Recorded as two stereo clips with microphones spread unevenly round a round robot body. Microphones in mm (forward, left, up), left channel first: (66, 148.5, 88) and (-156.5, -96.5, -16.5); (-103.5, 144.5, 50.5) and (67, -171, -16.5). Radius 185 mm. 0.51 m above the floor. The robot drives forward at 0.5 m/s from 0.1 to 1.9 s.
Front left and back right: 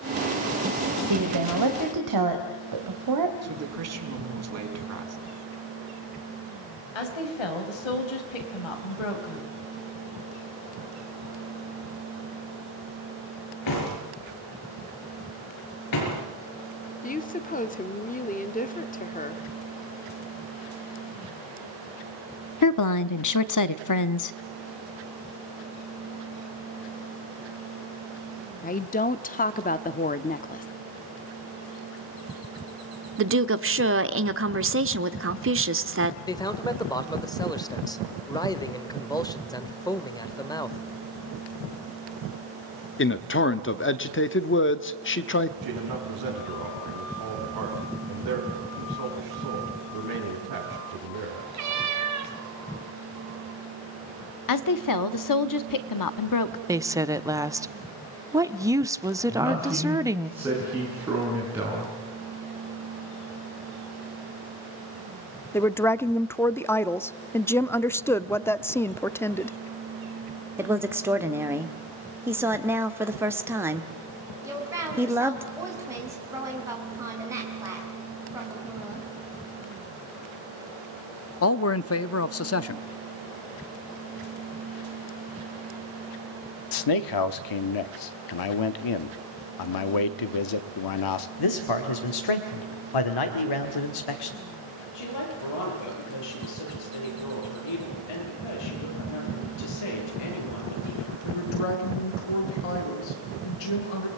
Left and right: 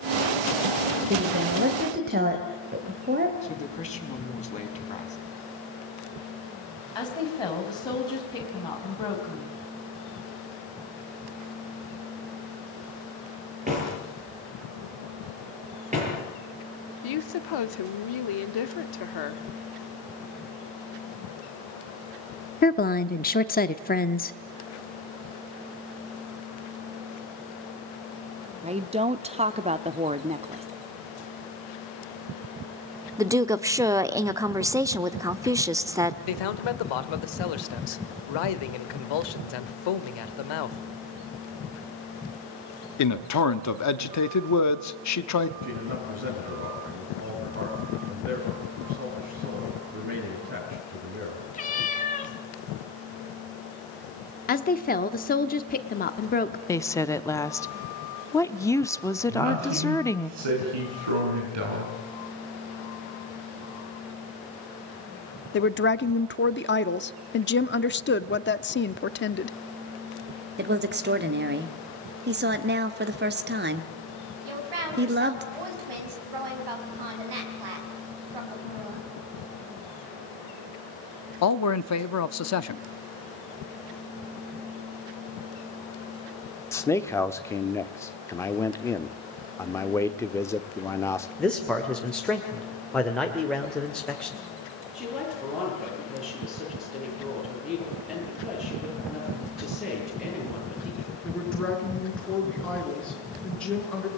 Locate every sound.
1.1 s a woman speaking: 110° right, 1.9 m; by 3.3 s 125° right, 2 m
3.4 s a man speaking: 170° right, 5 m
7.0 s a woman speaking: 35° left, 4.5 m
13.7 s a door slam: 10° left, 8 m
17.0 s a woman speaking: 125° left, 1.6 m
22.6 s a woman speaking: 55° left, 0.8 m
28.6 s a woman speaking: 30° right, 0.8 m
33.2 s a woman speaking: 135° right, 1.0 m
36.2 s a man speaking: 135° left, 1.8 m
43.0 s a man speaking: 105° left, 1.0 m
45.6 s a man speaking: 115° right, 5.5 m
51.5 s a cat meowing: 175° right, 2 m
54.5 s a woman speaking: 50° left, 1.2 m
56.7 s a woman speaking: 150° right, 0.9 m
59.3 s a man speaking: 50° right, 5 m
65.5 s a woman speaking: 165° left, 0.7 m
70.6 s a woman speaking: 80° right, 1.3 m
74.4 s a woman speaking: 55° right, 5 m
81.4 s a man speaking: 95° left, 0.7 m
86.7 s a man speaking: 25° left, 1.0 m
91.4 s a man speaking: 25° left, 1.8 m
94.9 s a woman speaking: 25° left, 10 m
101.2 s a woman speaking: 30° left, 6.5 m